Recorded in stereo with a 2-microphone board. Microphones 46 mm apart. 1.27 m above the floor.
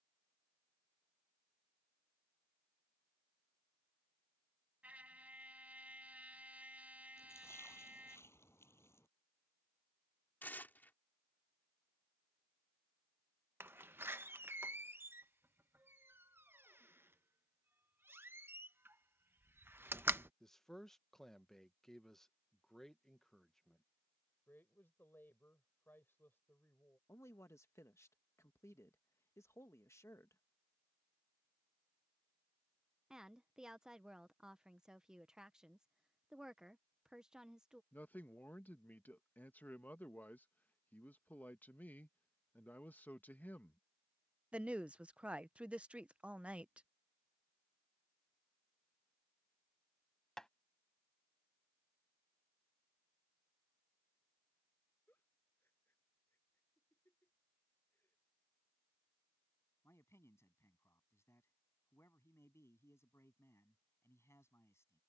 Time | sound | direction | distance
4.8 | a trumpet | 35° right (ahead or behind) | ?
7.2 | a splash | 65° left (ahead or behind) | ?
10.4 | tearing paper | 40° left (ahead or behind) | ?
13.6 | a door slam | 50° right (ahead or behind) | ?
20.4 | a man speaking | 10° left (ahead or behind) | ?
24.5 | a woman speaking | 50° left (ahead or behind) | ?
27.1 | a man speaking | 85° left | ?
33.1 | a woman speaking | 15° right (ahead or behind) | ?
37.9 | a man speaking | 40° left (ahead or behind) | ?
44.5 | a woman speaking | 25° right (ahead or behind) | ?
50.4 | tapping | 10° left (ahead or behind) | ?
55.1 | a giggle | 50° left (ahead or behind) | ?
59.8 | a man speaking | 70° left (ahead or behind) | ?